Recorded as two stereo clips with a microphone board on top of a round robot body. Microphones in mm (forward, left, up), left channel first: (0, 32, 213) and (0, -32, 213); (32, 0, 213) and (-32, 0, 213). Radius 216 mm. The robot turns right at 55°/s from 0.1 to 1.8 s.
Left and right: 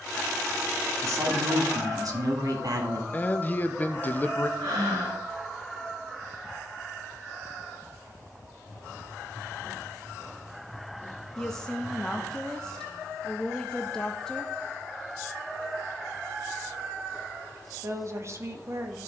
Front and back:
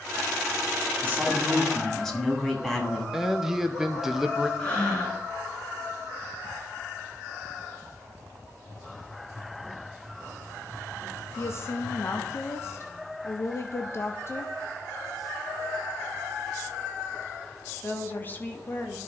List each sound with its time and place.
1.0 s a man speaking: 125° right, 2.5 m; by 3.0 s 80° right, 2.5 m
3.1 s a man speaking: 100° left, 0.9 m
4.6 s breathing: 65° right, 5 m
11.4 s a woman speaking: 15° left, 0.9 m
17.8 s a woman speaking: 55° right, 1.3 m